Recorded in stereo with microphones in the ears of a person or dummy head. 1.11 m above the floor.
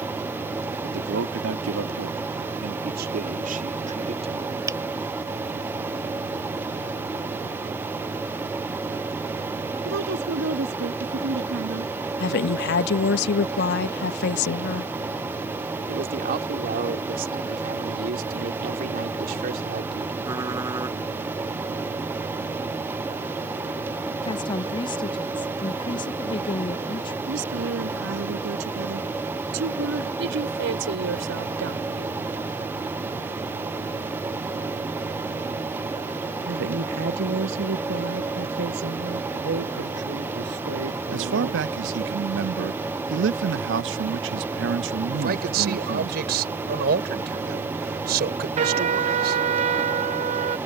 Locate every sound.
0.8 s a man speaking: 60° right (ahead or behind); by 4.6 s 30° right (ahead or behind)
4.7 s a finger snap: 20° right (ahead or behind)
9.8 s a woman speaking: 65° right (ahead or behind)
12.2 s a woman speaking: 60° left (ahead or behind)
15.9 s a man speaking: 50° right (ahead or behind)
20.2 s typing on a keyboard: 25° right (ahead or behind)
24.2 s a woman speaking: 25° left (ahead or behind)
27.3 s a woman speaking: 75° right (ahead or behind)
30.2 s a woman speaking: 70° right (ahead or behind)
36.5 s a woman speaking: 65° right (ahead or behind)
39.3 s a man speaking: 80° right
41.1 s a man speaking: 65° right (ahead or behind)
45.1 s a man speaking: 60° right (ahead or behind)
48.6 s a trumpet: 40° right (ahead or behind)